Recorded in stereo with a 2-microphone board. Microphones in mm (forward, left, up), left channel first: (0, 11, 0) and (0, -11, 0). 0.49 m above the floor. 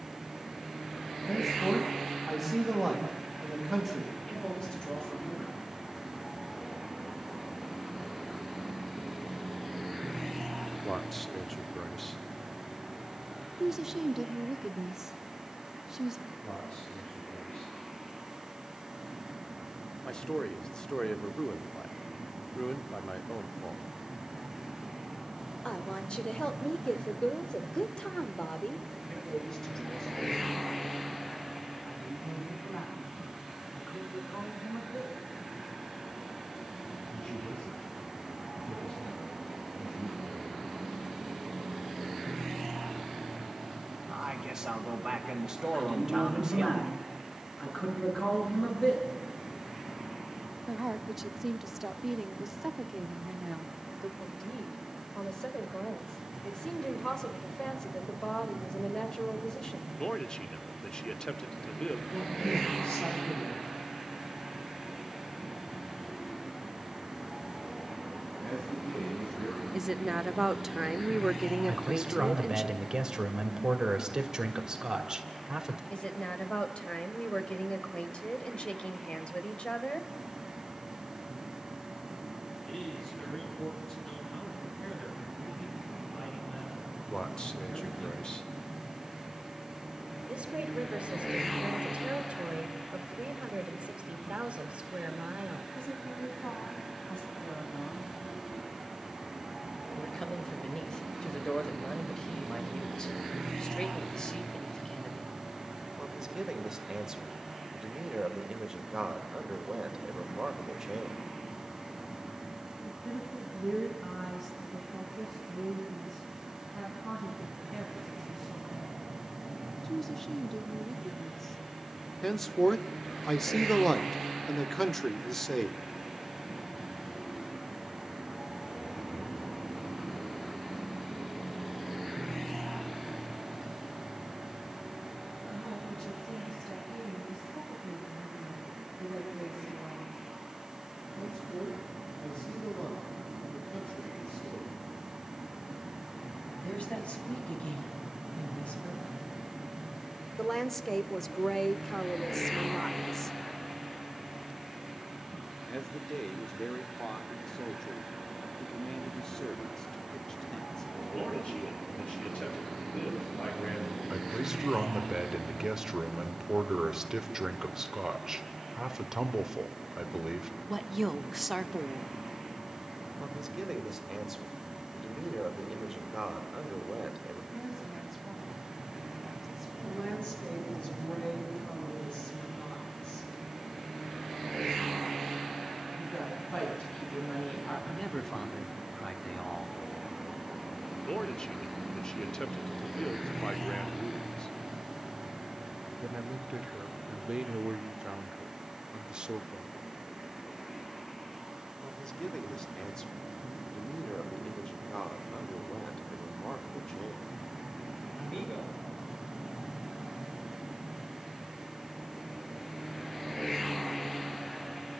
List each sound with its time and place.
1.3 s a man speaking: 15° left (ahead or behind), 3.5 m
4.3 s a man speaking: 50° left (ahead or behind), 7.5 m
10.8 s a man speaking: 5° left (ahead or behind), 0.7 m
13.6 s a woman speaking: 20° right (ahead or behind), 1.2 m
16.4 s a man speaking: 70° left (ahead or behind), 4.5 m
20.0 s a man speaking: 35° left (ahead or behind), 0.9 m
25.6 s a woman speaking: 50° left (ahead or behind), 1.6 m
29.1 s a man speaking: 35° left (ahead or behind), 6 m
31.9 s a man speaking: 55° left (ahead or behind), 5 m
37.1 s a man speaking: 55° left (ahead or behind), 3.5 m
44.1 s a man speaking: 10° right (ahead or behind), 1.9 m
45.7 s a man speaking: 45° left (ahead or behind), 7.5 m
50.7 s a woman speaking: 15° right (ahead or behind), 0.9 m
54.2 s a woman speaking: 35° left (ahead or behind), 2.5 m
60.0 s a man speaking: 40° left (ahead or behind), 0.9 m
62.1 s a woman speaking: 70° left (ahead or behind), 8 m
68.4 s a man speaking: 70° left (ahead or behind), 3.5 m
69.7 s a woman speaking: 15° right (ahead or behind), 0.8 m
71.7 s a man speaking: 35° right (ahead or behind), 2.5 m
75.9 s a woman speaking: 60° left (ahead or behind), 1.8 m
82.6 s a man speaking: 45° left (ahead or behind), 6 m
87.1 s a man speaking: 45° left (ahead or behind), 1.7 m
90.3 s a woman speaking: 65° right (ahead or behind), 2.5 m
95.8 s a woman speaking: 70° left (ahead or behind), 3.5 m
100.0 s a man speaking: 35° left (ahead or behind), 1.9 m
106.0 s a man speaking: 25° right (ahead or behind), 2.5 m
112.8 s a woman speaking: 30° left (ahead or behind), 4.5 m
119.8 s a woman speaking: 15° left (ahead or behind), 0.9 m
122.2 s a man speaking: 15° left (ahead or behind), 0.9 m
128.7 s snoring: 55° left (ahead or behind), 1.7 m
135.5 s a woman speaking: 45° left (ahead or behind), 7 m
141.2 s a man speaking: 65° left (ahead or behind), 9.5 m
146.6 s a woman speaking: 75° left (ahead or behind), 3.5 m
150.4 s a woman speaking: 20° left (ahead or behind), 1.1 m
155.7 s a man speaking: 30° left (ahead or behind), 0.9 m
161.1 s a man speaking: 75° left (ahead or behind), 9.5 m
164.1 s a man speaking: 25° right (ahead or behind), 1.7 m
170.7 s a woman speaking: 5° right (ahead or behind), 0.9 m
173.2 s a man speaking: 10° right (ahead or behind), 2.5 m
177.5 s a woman speaking: 10° left (ahead or behind), 3.5 m
179.8 s a woman speaking: 60° left (ahead or behind), 7.5 m
186.0 s a woman speaking: 75° left (ahead or behind), 4.5 m
187.9 s a man speaking: 20° left (ahead or behind), 1.0 m
191.0 s a man speaking: 35° left (ahead or behind), 1.2 m
196.0 s a man speaking: 40° right (ahead or behind), 1.1 m
201.8 s a man speaking: 35° left (ahead or behind), 1.5 m
208.2 s a man speaking: 35° left (ahead or behind), 7.5 m